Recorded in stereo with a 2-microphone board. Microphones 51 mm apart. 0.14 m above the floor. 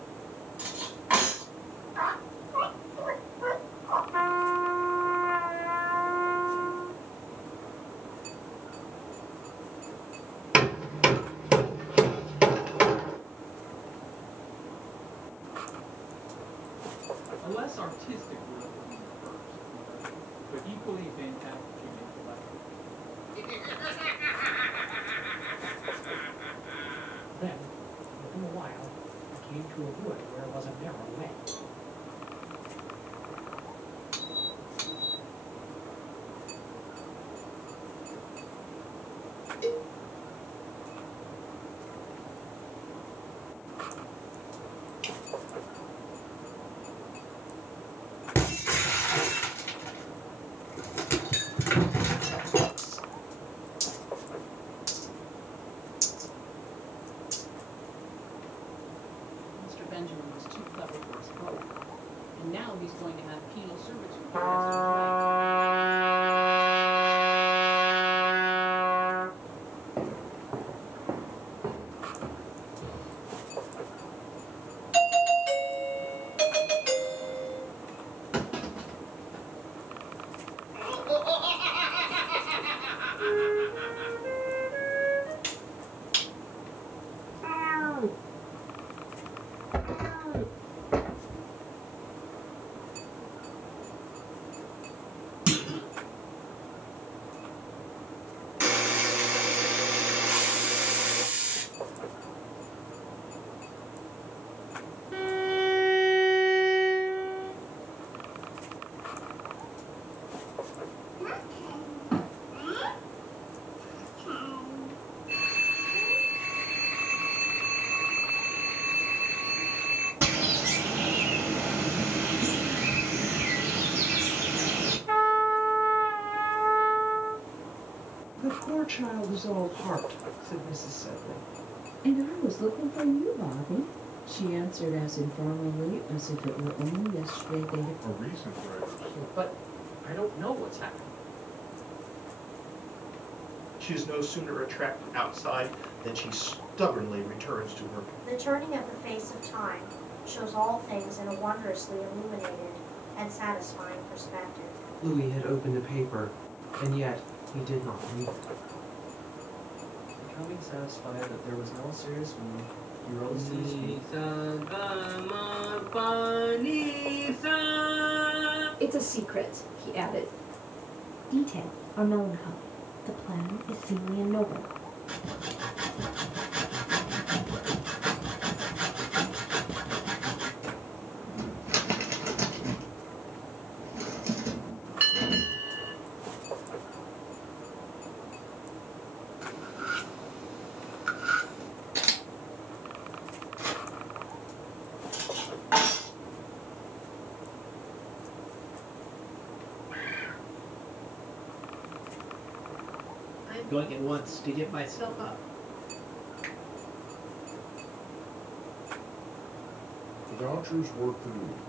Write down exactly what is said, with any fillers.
Less artistic look than the first, but equally fantastic and intellectual. Then, within a while, I came to a wood where was a narrow way. Benjamin was too clever for us both, and now he's going to have penal servitude for the rest of his life. The poor child is all heart, said Missus Sedley. And I was looking for you, Bobby, she answered as informally as if it were only yesterday they had... A recent writer said. But I don't know what's happened. She is no sooner attracted outside than she stubbornly returns to her... The turning of the face of time shows all things in a wondrously illuminated and satisfying perspective. Louis had opened a paper, and yet he did not read it. Becoming satisfied that there was no serious wound, he rose to his feet. It's a secret, he added. Details are melancholy. The plan is seemly and noble. I'm going at once to give myself up. The vouchers work for me.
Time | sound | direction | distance
0.6 | cutlery clinking | 30° right (ahead or behind) | 1.3 m
1.9 | a squeak | 80° right | 1.9 m
4.1 | a trumpet | 70° right (ahead or behind) | 1.1 m
10.5 | hammering | 25° right (ahead or behind) | 0.7 m
17.4 | a woman speaking | 35° right (ahead or behind) | 1.2 m
23.4 | laughter | 25° left (ahead or behind) | 1.4 m
27.3 | a man speaking | 25° right (ahead or behind) | 1.7 m
31.5 | a cowbell | 10° right (ahead or behind) | 0.8 m
34.1 | a squeak | 70° right (ahead or behind) | 1.3 m
39.6 | a cowbell | 45° left (ahead or behind) | 1.0 m
45.0 | dripping | 15° right (ahead or behind) | 0.7 m
48.4 | breaking glass | 45° left (ahead or behind) | 1.0 m
52.8 | a dropped coin | 85° right | 1.0 m
59.6 | a woman speaking | 30° right (ahead or behind) | 1.7 m
64.3 | a trumpet | 30° right (ahead or behind) | 1.1 m
70.0 | footsteps | 5° right (ahead or behind) | 0.7 m
74.9 | a doorbell | 25° right (ahead or behind) | 2.0 m
78.3 | a clunk | 25° right (ahead or behind) | 1.2 m
80.7 | laughter | 30° right (ahead or behind) | 1.9 m
83.2 | a flute | 50° right (ahead or behind) | 1.1 m
85.4 | a finger snap | 40° right (ahead or behind) | 1.8 m
87.3 | a cat meowing | 60° right (ahead or behind) | 0.6 m
89.7 | a thud | centre (ahead or behind) | 1.3 m
95.5 | a clunk | 20° right (ahead or behind) | 1.1 m
98.6 | a buzzer | 40° right (ahead or behind) | 1.3 m
100.2 | a hiss | 25° right (ahead or behind) | 0.7 m
105.1 | a violin | 5° left (ahead or behind) | 0.7 m
111.2 | a child speaking | 10° left (ahead or behind) | 0.7 m
115.3 | a phone ringing | 35° right (ahead or behind) | 0.8 m
120.2 | a bird | 45° right (ahead or behind) | 1.6 m
125.1 | a trumpet | 70° right (ahead or behind) | 1.0 m
128.4 | a woman speaking | 5° left (ahead or behind) | 1.2 m
132.0 | a woman speaking | 10° left (ahead or behind) | 1.3 m
138.0 | a man speaking | 25° left (ahead or behind) | 1.3 m
139.3 | a man speaking | 40° right (ahead or behind) | 2 m
143.8 | a man speaking | 15° right (ahead or behind) | 1.1 m
148.2 | a woman speaking | 55° right (ahead or behind) | 1.9 m
155.0 | a woman speaking | 15° left (ahead or behind) | 1.0 m
160.2 | a man speaking | 35° right (ahead or behind) | 1.7 m
163.3 | singing | 10° left (ahead or behind) | 1.7 m
168.8 | a woman speaking | 30° right (ahead or behind) | 1.5 m
171.3 | a woman speaking | 40° left (ahead or behind) | 1.4 m
175.1 | sawing | 20° right (ahead or behind) | 0.5 m
180.6 | a cupboard door | 60° right (ahead or behind) | 0.8 m
185.0 | a bell | 35° right (ahead or behind) | 0.7 m
189.4 | cutlery clinking | 15° right (ahead or behind) | 0.6 m
191.9 | a camera shutter | 60° right (ahead or behind) | 0.9 m
193.6 | chopping | 50° right (ahead or behind) | 0.6 m
195.1 | cutlery clinking | 45° right (ahead or behind) | 1.0 m
199.9 | a bird | 35° left (ahead or behind) | 0.8 m
203.5 | a man speaking | centre (ahead or behind) | 1.5 m
206.4 | a finger snap | 50° right (ahead or behind) | 1.7 m
210.3 | a man speaking | 40° right (ahead or behind) | 1.8 m